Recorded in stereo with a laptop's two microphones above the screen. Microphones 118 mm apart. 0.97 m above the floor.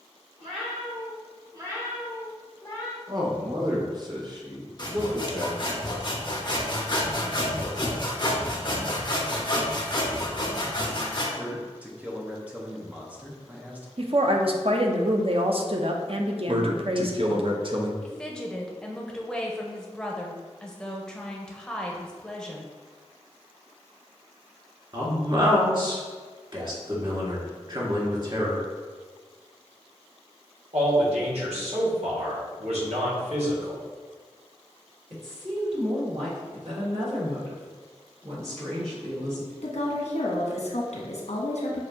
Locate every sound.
0.4 s a cat meowing: 75° right (ahead or behind), 1.8 m; by 3.0 s 30° left (ahead or behind), 1.6 m
3.1 s a man speaking: 35° right (ahead or behind), 1.0 m
4.8 s sawing: 40° left (ahead or behind), 0.8 m
11.3 s a man speaking: 15° right (ahead or behind), 0.7 m
14.0 s a woman speaking: 55° right (ahead or behind), 0.6 m
16.5 s a man speaking: 45° right (ahead or behind), 0.6 m
18.0 s a woman speaking: 5° left (ahead or behind), 0.7 m
24.9 s a man speaking: 45° right (ahead or behind), 1.8 m
30.7 s a man speaking: 65° right (ahead or behind), 1.6 m
35.1 s a woman speaking: 65° right (ahead or behind), 1.8 m
39.6 s a woman speaking: 70° left (ahead or behind), 1.0 m